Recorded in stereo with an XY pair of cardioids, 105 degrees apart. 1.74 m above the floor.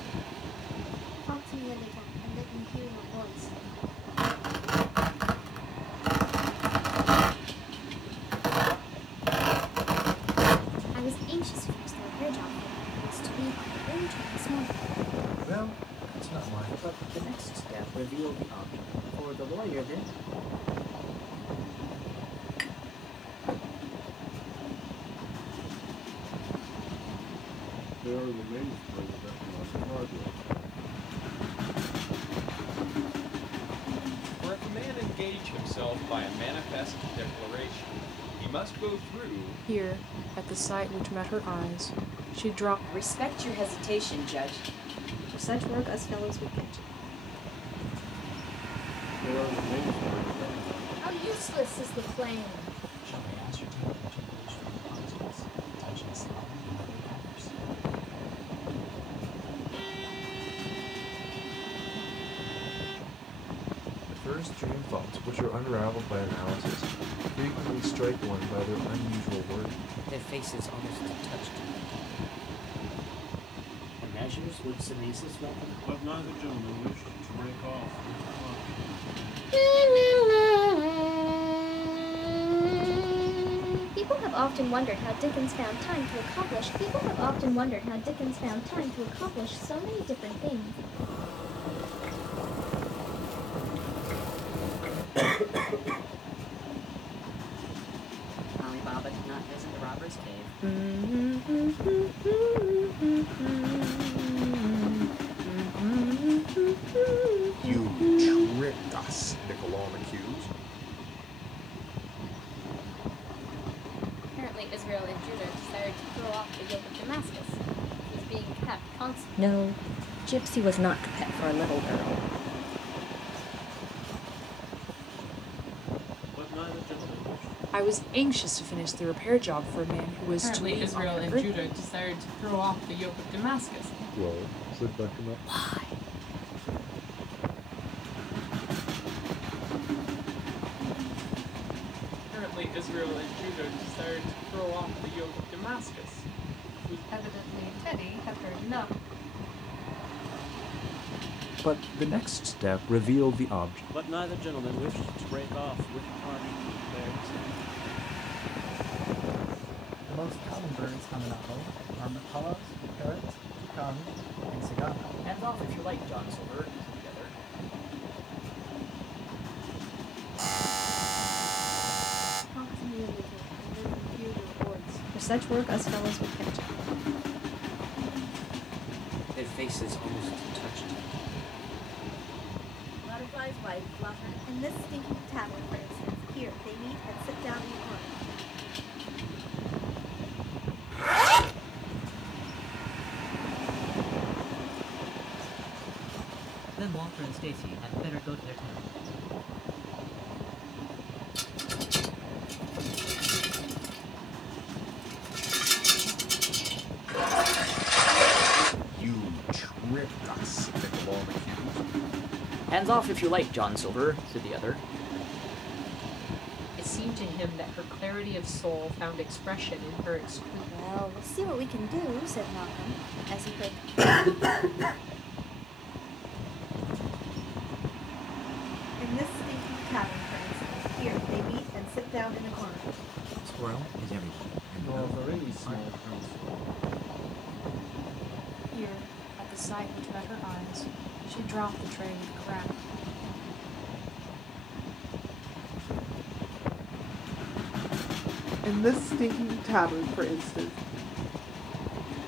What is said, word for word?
Talk to me, Elika, and let me hear your voice. I was anxious for you to start your job. It was to be on your own turn this morning. Well, that's not why, but the next step revealed the option for the lawyer then. There remains for the restaurant hardware. For if a man engage himself by a manifest declaration, he must go through. Here, at the sight which met her eyes, she dropped. Respect your hesitation, Judge. For such work us fellows would get you. There remains for the restaurant. How useless is the claim? Shall I ascertain the particulars from the contents, touching Solomon and other matters? First dream thoughts, which are unraveled by analysis, frequently strike one by their unusual wording. Their faces almost untouched. The measures would Synesis reckon? But neither gentleman wished to break off with the clock. People have often wondered how Dickens found time to accomplish. People have often wondered how Dickens found time to accomplish so many different things. Ali Baba did not visit the robber's cave. You tricked us, Nicolon accused. Apparently Israel and Judah desired to throw off the yoke of Damascus, which was being kept constantly. No, Gypsy was not kept for a little girl. I was anxious to finish the repair job for a man who was Apparently to be Israel and earth. Judah desired to throw off the yoke of Damascus. Well, sit back him up. Why? Apparently Israel and Judah desired to throw off the yoke of Damascus. Evidently Teddy had heard enough. But the next step revealed the object. But neither gentleman wished to break off with harsh declares. The most common birds on the Napo are macaws, parrots, toucans, and sagana. Hands off if you like, John Silver. Together. Talk to me, Elika, and let me hear your words. For such work us fellows would catch you. Their faces almost touched. Butterfly's wife, Flutter, and this stinking tavern, for instance. Here, they meet and sit down in the corner. Then Walter and Stacy had better go to their tent. You tricked us, Nicolon accused. Hands off if you like, John Silver, said the other. It seemed to him that her clarity of soul found expression in her exclusion. Well, we'll see what we can do, said Malcolm, as he put... In this stinking tavern, for instance. Here, they meet and sit down in the corner. Squirrel is everyone. And well, very small council. Here, at the sight which met her eyes, she dropped the tray with a crack. In this stinking tavern, for instance.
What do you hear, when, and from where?
1.2 s a woman speaking: 65° left, 1.9 m
4.2 s tearing paper: 20° right, 1.2 m
10.9 s a woman speaking: 45° left, 1.1 m
15.4 s a man speaking: 60° left, 2 m
16.8 s a man speaking: 45° left, 2 m
22.6 s tapping: 25° left, 1.5 m
28.0 s a man speaking: 60° left, 1.7 m
34.4 s a man speaking: 60° left, 1.3 m
39.7 s a woman speaking: 25° right, 0.7 m
42.9 s a woman speaking: 30° left, 1.8 m
45.3 s a woman speaking: 55° left, 1.2 m
49.2 s a man speaking: 25° left, 1.6 m
51.0 s a woman speaking: 60° left, 2 m
53.0 s a woman speaking: 50° left, 2.5 m
59.7 s a violin: 10° left, 1.2 m
64.1 s a man speaking: 10° left, 1.4 m
70.1 s a man speaking: 25° left, 0.6 m
74.0 s a man speaking: 35° left, 1.8 m
75.8 s a man speaking: 35° left, 2.5 m
79.5 s singing: 25° left, 1.5 m
84.0 s a woman speaking: 10° right, 1.0 m
86.8 s a woman speaking: 45° left, 0.9 m
91.0 s a zipper: 55° left, 1.5 m
95.2 s a cough: 5° right, 1.0 m
98.6 s a man speaking: 45° left, 1.9 m
100.6 s singing: 20° left, 0.7 m
107.5 s a man speaking: 5° left, 0.8 m
114.4 s a woman speaking: 45° left, 1.3 m
119.4 s a woman speaking: 50° left, 0.7 m
126.3 s a man speaking: 65° left, 2 m
127.7 s a woman speaking: 15° right, 0.9 m
130.4 s a woman speaking: 50° left, 2.5 m
134.2 s a man speaking: 35° left, 0.7 m
135.5 s whispering: 50° left, 0.6 m
142.3 s a woman speaking: 45° left, 2 m
147.1 s a woman speaking: 50° left, 2.5 m
151.6 s a man speaking: 35° left, 0.5 m
153.9 s a man speaking: 15° left, 0.5 m
160.1 s a man speaking: 25° right, 0.8 m
165.2 s a man speaking: 60° left, 2.5 m
170.4 s a buzzer: 35° right, 0.8 m
172.5 s a woman speaking: 30° left, 1.0 m
175.1 s a woman speaking: 50° left, 0.9 m
179.3 s a man speaking: 55° left, 2 m
183.1 s a woman speaking: 40° left, 1.9 m
184.5 s a woman speaking: 45° left, 1.1 m
190.9 s a zipper: 5° right, 0.8 m
196.8 s a man speaking: 20° right, 1.2 m
201.3 s a rattle: 5° left, 1.1 m
207.1 s a toilet flushing: 55° left, 2.5 m
208.8 s a man speaking: 65° left, 1.0 m
212.7 s a man speaking: 5° left, 0.8 m
216.8 s a woman speaking: 50° left, 2 m
220.7 s a woman speaking: 25° right, 0.7 m
224.0 s a cough: 15° left, 0.9 m
229.0 s a woman speaking: 35° left, 1.7 m
233.4 s a man speaking: 20° right, 1.3 m
234.8 s a man speaking: 65° left, 0.7 m
238.7 s a woman speaking: straight ahead, 1.8 m
248.7 s a woman speaking: straight ahead, 0.7 m